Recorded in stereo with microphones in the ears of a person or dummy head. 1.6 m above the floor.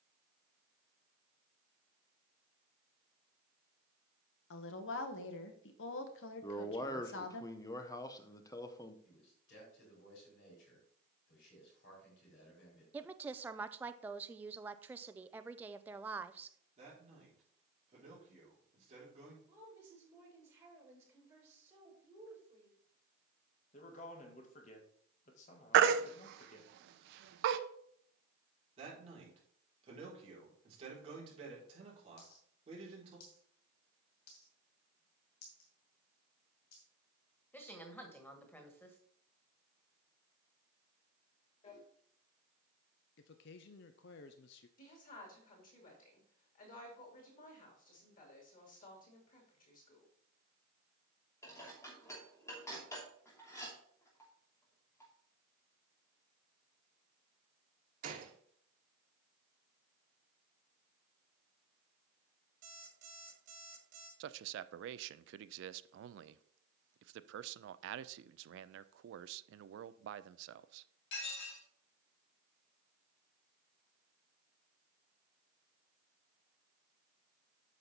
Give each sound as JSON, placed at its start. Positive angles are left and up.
{"t": 4.5, "sound": "a woman speaking", "side_deg": 75, "distance_m": 1.2}
{"t": 6.4, "sound": "a man speaking", "side_deg": 25, "distance_m": 0.9}
{"t": 9.1, "sound": "a man speaking", "side_deg": 75, "distance_m": 5.0}
{"t": 12.9, "sound": "a woman speaking", "side_deg": -15, "distance_m": 0.6}
{"t": 16.8, "sound": "a man speaking", "side_deg": -40, "distance_m": 3.5}
{"t": 19.5, "sound": "a woman speaking", "side_deg": -15, "distance_m": 5.0}
{"t": 23.7, "sound": "a man speaking", "side_deg": 45, "distance_m": 2.0}
{"t": 25.7, "sound": "a baby crying", "side_deg": -65, "distance_m": 0.7}
{"t": 28.8, "sound": "a man speaking", "side_deg": -35, "distance_m": 4.0}
{"t": 32.2, "sound": "a dropped coin", "side_deg": 55, "distance_m": 2.5}
{"t": 37.5, "sound": "a woman speaking", "side_deg": 10, "distance_m": 1.4}
{"t": 41.6, "sound": "a drawer", "side_deg": 40, "distance_m": 2.5}
{"t": 43.2, "sound": "a man speaking", "side_deg": 65, "distance_m": 0.6}
{"t": 44.8, "sound": "a woman speaking", "side_deg": 45, "distance_m": 2.5}
{"t": 51.4, "sound": "dishes clattering", "side_deg": 20, "distance_m": 3.0}
{"t": 58.0, "sound": "a gunshot", "side_deg": -50, "distance_m": 0.9}
{"t": 62.6, "sound": "an alarm clock", "side_deg": -50, "distance_m": 4.5}
{"t": 64.2, "sound": "a man speaking", "side_deg": -75, "distance_m": 0.5}
{"t": 71.1, "sound": "dishes clattering", "side_deg": 75, "distance_m": 2.5}